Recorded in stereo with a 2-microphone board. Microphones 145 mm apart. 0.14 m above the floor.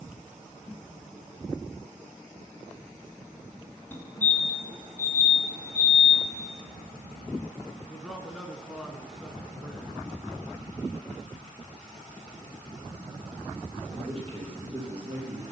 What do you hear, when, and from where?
3.9 s a fire alarm: 15° left (ahead or behind), 2 m
7.9 s a man speaking: centre (ahead or behind), 1.1 m
13.9 s a man speaking: 40° right (ahead or behind), 3.5 m